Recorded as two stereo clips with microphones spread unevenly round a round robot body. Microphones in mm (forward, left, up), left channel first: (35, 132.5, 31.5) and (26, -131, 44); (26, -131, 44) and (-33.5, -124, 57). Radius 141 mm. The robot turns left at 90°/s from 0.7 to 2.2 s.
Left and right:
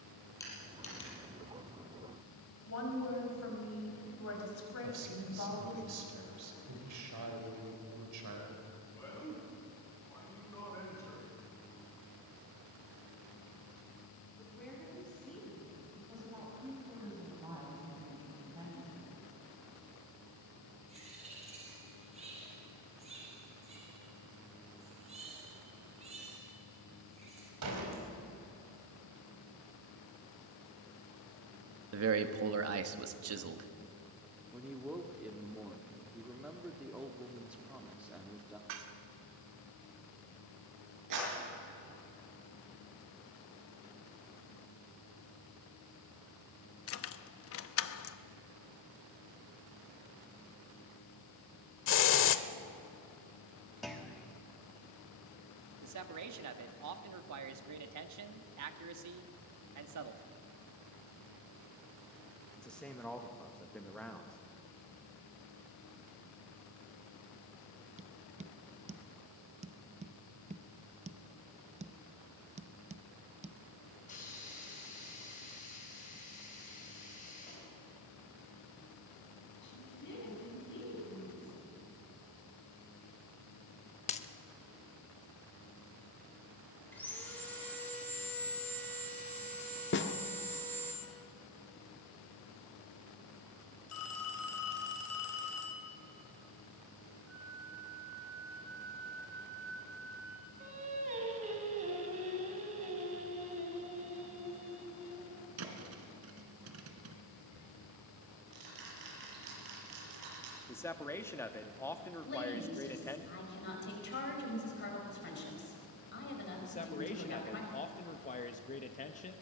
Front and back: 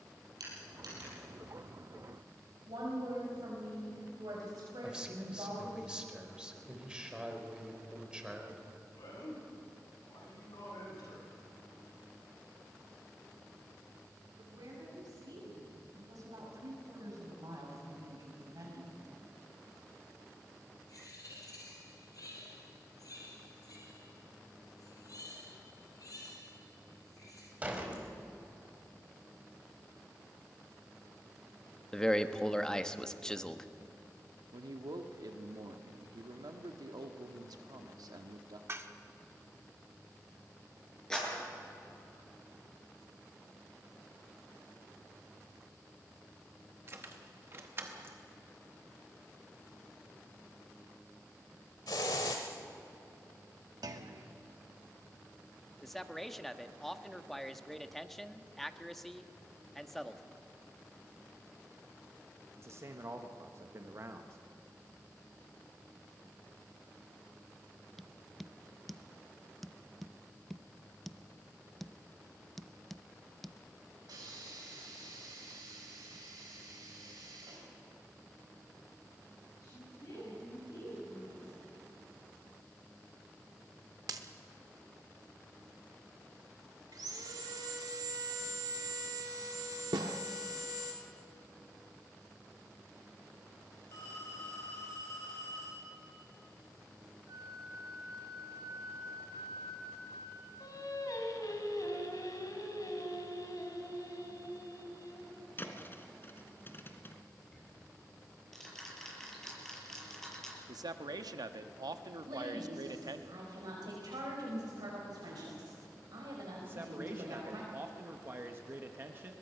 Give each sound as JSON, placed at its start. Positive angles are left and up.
{"t": 0.4, "sound": "crushing", "azimuth_deg": 170, "distance_m": 5.0}
{"t": 2.7, "sound": "a woman speaking", "azimuth_deg": 130, "distance_m": 4.5}
{"t": 4.8, "sound": "a man speaking", "azimuth_deg": -110, "distance_m": 4.5}
{"t": 8.9, "sound": "a man speaking", "azimuth_deg": 10, "distance_m": 10.0}
{"t": 14.4, "sound": "a woman speaking", "azimuth_deg": 175, "distance_m": 8.0}
{"t": 16.0, "sound": "a woman speaking", "azimuth_deg": -170, "distance_m": 6.5}
{"t": 20.9, "sound": "a bird", "azimuth_deg": -25, "distance_m": 6.0}
{"t": 27.6, "sound": "a door slam", "azimuth_deg": -120, "distance_m": 4.5}
{"t": 31.9, "sound": "a man speaking", "azimuth_deg": -80, "distance_m": 1.5}
{"t": 34.5, "sound": "a man speaking", "azimuth_deg": 180, "distance_m": 1.3}
{"t": 38.7, "sound": "dishes clattering", "azimuth_deg": -135, "distance_m": 1.6}
{"t": 41.1, "sound": "a clap", "azimuth_deg": -85, "distance_m": 10.0}
{"t": 46.9, "sound": "keys jangling", "azimuth_deg": 110, "distance_m": 0.7}
{"t": 51.9, "sound": "a hiss", "azimuth_deg": 45, "distance_m": 0.9}
{"t": 53.8, "sound": "a clunk", "azimuth_deg": 175, "distance_m": 1.5}
{"t": 55.8, "sound": "a man speaking", "azimuth_deg": -90, "distance_m": 1.4}
{"t": 62.6, "sound": "a man speaking", "azimuth_deg": 170, "distance_m": 1.2}
{"t": 68.0, "sound": "tapping", "azimuth_deg": -70, "distance_m": 0.8}
{"t": 74.0, "sound": "a hiss", "azimuth_deg": 150, "distance_m": 5.0}
{"t": 79.6, "sound": "a woman speaking", "azimuth_deg": 40, "distance_m": 8.0}
{"t": 84.1, "sound": "a dropped coin", "azimuth_deg": 155, "distance_m": 0.6}
{"t": 86.9, "sound": "sawing", "azimuth_deg": 170, "distance_m": 3.5}
{"t": 89.9, "sound": "a snare drum", "azimuth_deg": 140, "distance_m": 0.9}
{"t": 93.9, "sound": "a phone ringing", "azimuth_deg": 60, "distance_m": 3.0}
{"t": 97.3, "sound": "a flute", "azimuth_deg": 180, "distance_m": 3.0}
{"t": 100.6, "sound": "singing", "azimuth_deg": -30, "distance_m": 3.0}
{"t": 105.6, "sound": "a thud", "azimuth_deg": -65, "distance_m": 2.0}
{"t": 107.5, "sound": "ticking", "azimuth_deg": -90, "distance_m": 7.5}
{"t": 110.7, "sound": "a man speaking", "azimuth_deg": 165, "distance_m": 0.9}
{"t": 112.2, "sound": "a woman speaking", "azimuth_deg": 140, "distance_m": 5.0}
{"t": 116.6, "sound": "a man speaking", "azimuth_deg": 125, "distance_m": 1.0}